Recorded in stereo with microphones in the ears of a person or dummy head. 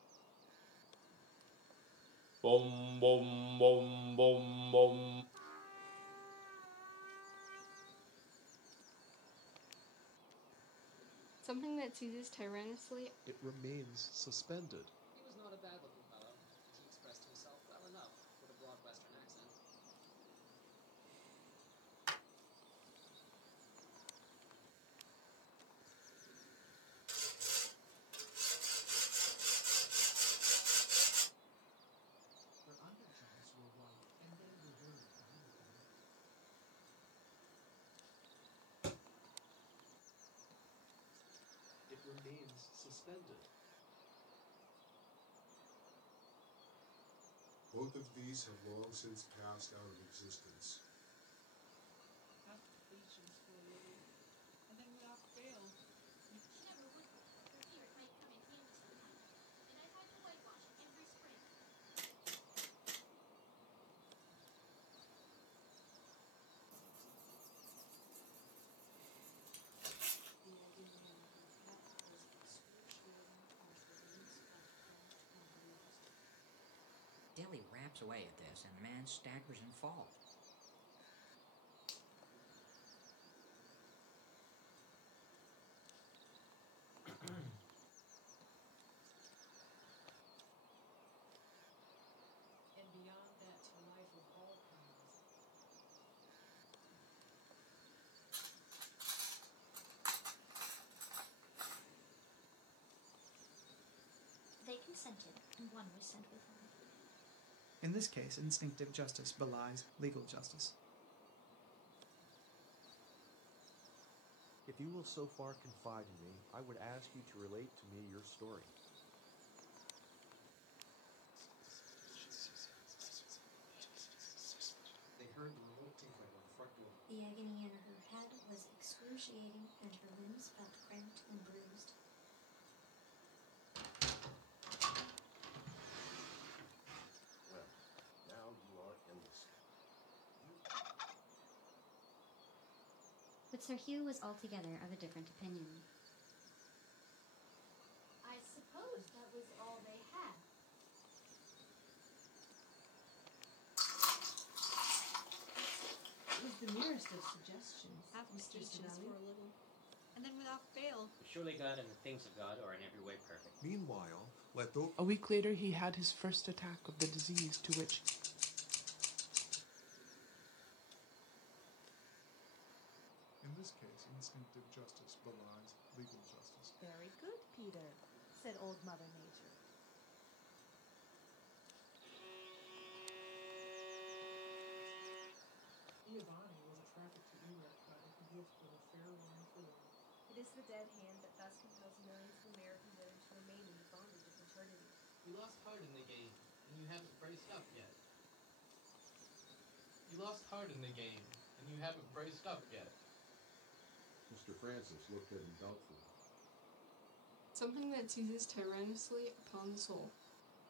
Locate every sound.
2.4 s singing: 30° right (ahead or behind), 0.6 m
5.3 s a trumpet: 30° right (ahead or behind), 1.6 m
11.4 s a woman speaking: centre (ahead or behind), 0.7 m
13.3 s a man speaking: 15° right (ahead or behind), 0.6 m
15.2 s a man speaking: 15° right (ahead or behind), 1.8 m
22.1 s a clap: 65° right (ahead or behind), 5 m
27.1 s sawing: 65° right (ahead or behind), 5 m
32.6 s a woman speaking: 80° right, 2.5 m
38.8 s a thud: 45° right (ahead or behind), 3.5 m
41.9 s a man speaking: centre (ahead or behind), 2 m
47.7 s a man speaking: 70° right (ahead or behind), 3.5 m
52.5 s a woman speaking: 35° right (ahead or behind), 1.5 m
56.5 s a woman speaking: 65° right (ahead or behind), 5 m
62.0 s a gunshot: 35° right (ahead or behind), 0.8 m
66.7 s tearing paper: 40° right (ahead or behind), 1.9 m
70.4 s a woman speaking: 75° right (ahead or behind), 4.5 m
77.4 s a man speaking: 60° right (ahead or behind), 0.9 m
81.9 s a finger snap: 25° left (ahead or behind), 0.9 m
87.0 s throat clearing: 5° left (ahead or behind), 1.4 m
92.8 s a woman speaking: 70° right (ahead or behind), 4 m
98.3 s cutlery clinking: 15° right (ahead or behind), 0.8 m
104.6 s a woman speaking: 15° left (ahead or behind), 1.5 m
107.8 s a man speaking: 65° right (ahead or behind), 0.8 m
114.7 s a man speaking: 15° right (ahead or behind), 0.6 m
121.4 s whispering: 40° left (ahead or behind), 0.9 m
125.2 s a man speaking: 65° right (ahead or behind), 3 m
127.1 s a woman speaking: 65° right (ahead or behind), 4 m
133.8 s a sliding door: 70° right (ahead or behind), 0.8 m
137.4 s a man speaking: 15° left (ahead or behind), 2 m
140.7 s a bird: 80° left, 0.5 m
143.5 s a woman speaking: centre (ahead or behind), 1.1 m
148.2 s a woman speaking: 20° right (ahead or behind), 2.5 m
153.8 s chewing: 20° left (ahead or behind), 2 m
156.3 s a woman speaking: 60° left (ahead or behind), 1.5 m
158.1 s a woman speaking: 80° left, 0.8 m
161.2 s a man speaking: 10° right (ahead or behind), 1.6 m
163.6 s a man speaking: 60° left (ahead or behind), 0.9 m
165.0 s a woman speaking: 10° right (ahead or behind), 0.5 m
167.0 s scissors: 75° left (ahead or behind), 1.5 m
173.4 s a man speaking: 75° left (ahead or behind), 1.1 m
176.8 s a woman speaking: 20° left (ahead or behind), 1.0 m
182.0 s a violin: 65° right (ahead or behind), 4 m
186.1 s a woman speaking: 60° right (ahead or behind), 4 m
190.3 s a woman speaking: 5° right (ahead or behind), 2.0 m
195.2 s a man speaking: 55° right (ahead or behind), 3.5 m
200.1 s a man speaking: 10° right (ahead or behind), 2.5 m
204.3 s a man speaking: 50° right (ahead or behind), 0.9 m
207.6 s a woman speaking: 85° right, 1.0 m